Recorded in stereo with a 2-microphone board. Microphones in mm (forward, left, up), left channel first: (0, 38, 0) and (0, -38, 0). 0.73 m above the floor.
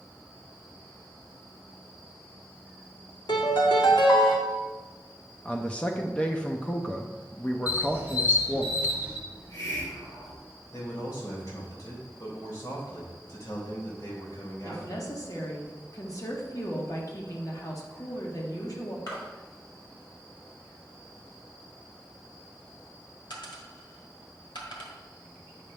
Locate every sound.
3.3 s a piano: 65° left (ahead or behind), 1.1 m
5.5 s a man speaking: 15° left (ahead or behind), 0.5 m
7.7 s a squeak: 25° right (ahead or behind), 1.1 m
9.3 s a hiss: 60° left (ahead or behind), 3 m
10.7 s a man speaking: 60° left (ahead or behind), 3 m
14.6 s a woman speaking: 50° left (ahead or behind), 1.4 m
19.1 s a splash: 50° left (ahead or behind), 2 m
23.3 s a dropped coin: 90° left, 1.3 m